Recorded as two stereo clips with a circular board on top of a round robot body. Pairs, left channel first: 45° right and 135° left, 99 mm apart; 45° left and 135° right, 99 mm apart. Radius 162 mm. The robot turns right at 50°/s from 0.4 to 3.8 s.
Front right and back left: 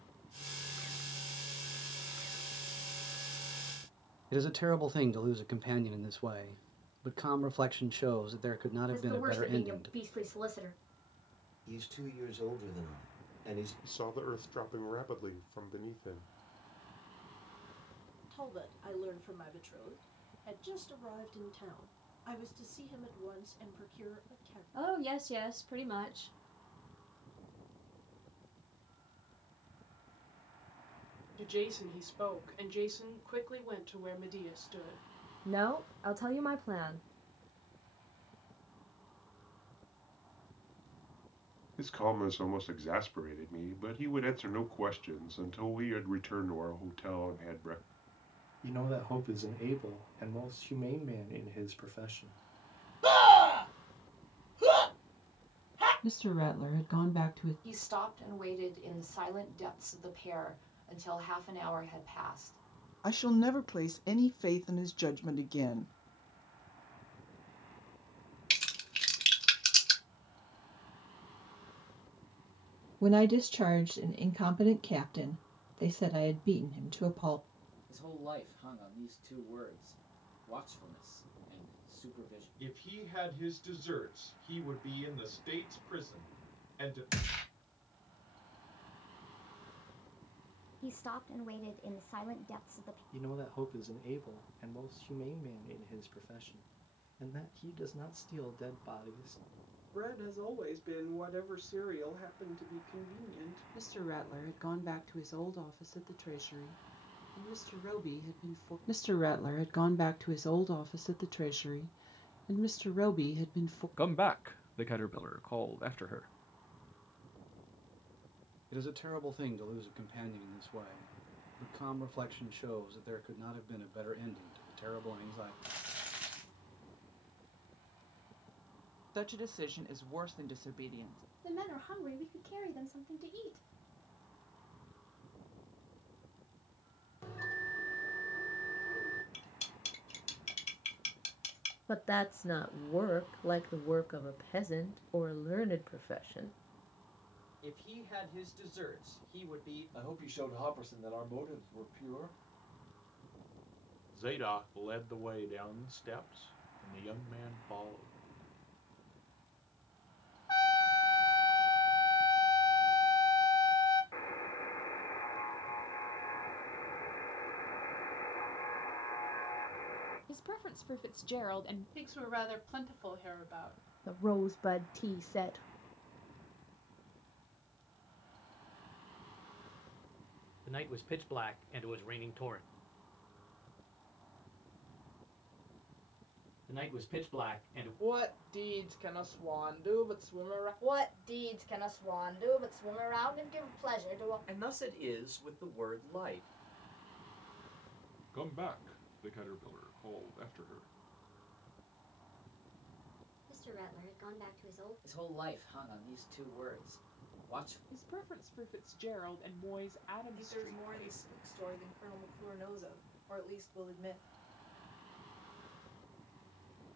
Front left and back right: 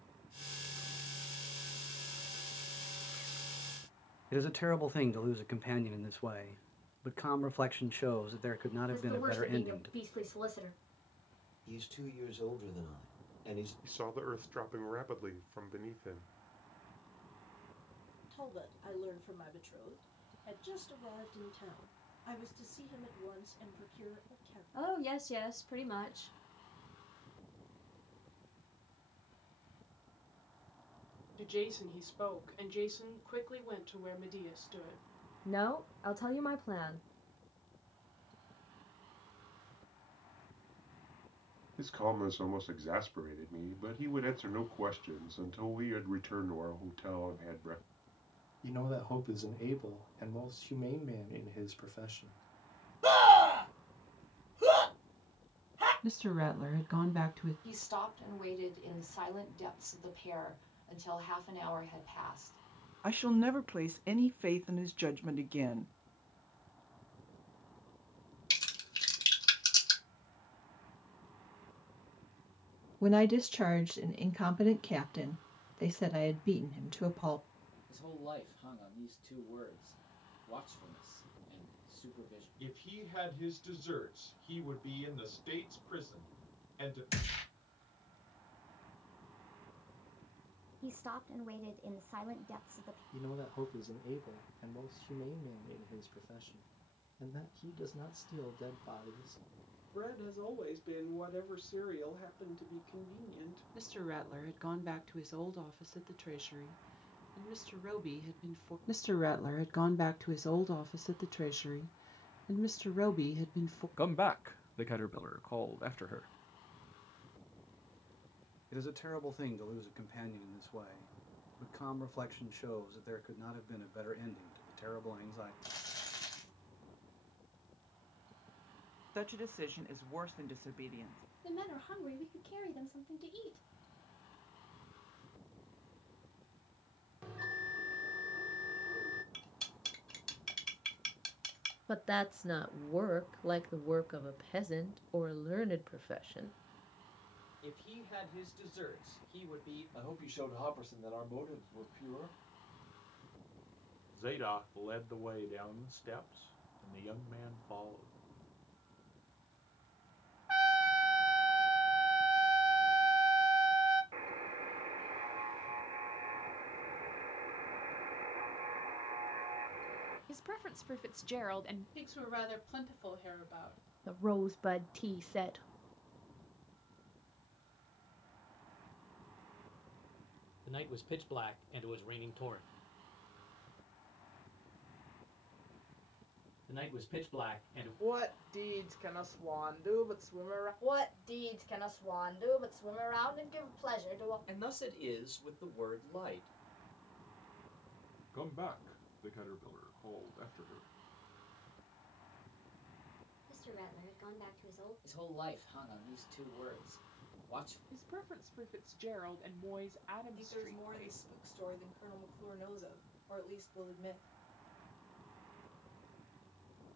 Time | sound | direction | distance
4.3 | a man speaking | 110° left | 0.6 m
8.9 | a woman speaking | 90° left | 2.5 m
11.7 | a man speaking | 80° left | 2 m
13.8 | a man speaking | 65° right | 0.8 m
18.3 | a woman speaking | 55° left | 2.5 m
24.7 | a woman speaking | 95° left | 1.2 m
31.4 | a woman speaking | 90° left | 1.7 m
35.5 | a woman speaking | 90° left | 0.7 m
41.8 | a man speaking | 125° right | 1.2 m
48.6 | a man speaking | 85° left | 1.4 m
53.0 | a scream | 170° left | 1.2 m
56.0 | a woman speaking | 70° right | 1.3 m
57.6 | a woman speaking | 85° left | 3 m
63.0 | a woman speaking | 70° right | 0.6 m
68.5 | a crack | 35° left | 1.2 m
73.0 | a woman speaking | 145° left | 0.6 m
77.9 | a man speaking | 75° left | 1.3 m
82.6 | a woman speaking | 85° left | 3 m
87.1 | a gunshot | 50° left | 1.6 m
90.8 | a woman speaking | 95° right | 0.7 m
93.1 | a man speaking | 30° left | 1.4 m
99.9 | a woman speaking | 80° left | 1.7 m
103.7 | a woman speaking | 55° right | 1.0 m
108.9 | a woman speaking | straight ahead | 0.6 m
114.0 | a man speaking | 5° left | 0.5 m
118.7 | a man speaking | 100° left | 0.8 m
125.6 | crumpling | 65° left | 1.2 m
129.2 | a woman speaking | 160° left | 0.7 m
131.4 | a woman speaking | 75° left | 1.7 m
137.2 | a bell | 70° right | 1.0 m
139.3 | cutlery clinking | 40° right | 0.7 m
141.9 | a woman speaking | 65° right | 0.6 m
147.6 | a woman speaking | 80° left | 2.5 m
149.9 | a man speaking | 100° left | 1.8 m
154.1 | a man speaking | 20° left | 1.0 m
160.5 | a trumpet | 60° right | 1.3 m
164.1 | a buzzer | 100° right | 0.6 m
170.3 | a woman speaking | 40° right | 0.6 m
171.9 | a woman speaking | 65° left | 3 m
174.1 | a woman speaking | 55° right | 0.5 m
180.7 | a man speaking | 25° left | 0.7 m
186.7 | a man speaking | 50° left | 1.8 m
188.0 | a woman speaking | 170° left | 0.9 m
190.8 | a woman speaking | 95° left | 1.7 m
194.5 | a man speaking | 65° left | 1.8 m
198.3 | a man speaking | 50° left | 1.0 m
203.5 | a woman speaking | 90° left | 2.5 m
205.0 | a man speaking | 65° left | 2.5 m
207.9 | a woman speaking | 85° right | 0.7 m
210.4 | a woman speaking | 70° left | 2.5 m